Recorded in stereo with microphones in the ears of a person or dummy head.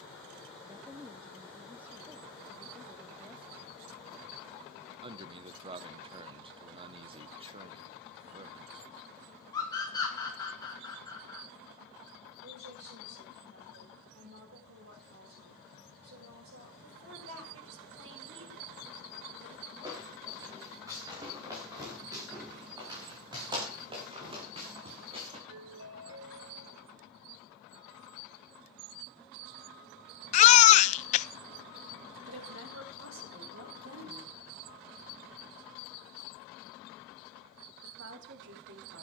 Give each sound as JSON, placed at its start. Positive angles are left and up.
{"t": 0.6, "sound": "a woman speaking", "side_deg": -10, "distance_m": 1.4}
{"t": 5.0, "sound": "a man speaking", "side_deg": -30, "distance_m": 0.8}
{"t": 9.5, "sound": "a scream", "side_deg": 30, "distance_m": 5.0}
{"t": 12.4, "sound": "a woman speaking", "side_deg": -60, "distance_m": 7.0}
{"t": 16.8, "sound": "a woman speaking", "side_deg": -85, "distance_m": 6.0}
{"t": 19.8, "sound": "footsteps", "side_deg": -25, "distance_m": 7.0}
{"t": 25.5, "sound": "a doorbell", "side_deg": -80, "distance_m": 1.7}
{"t": 30.3, "sound": "a baby crying", "side_deg": 40, "distance_m": 0.5}
{"t": 32.3, "sound": "a woman speaking", "side_deg": -80, "distance_m": 5.0}
{"t": 37.8, "sound": "a woman speaking", "side_deg": -70, "distance_m": 3.5}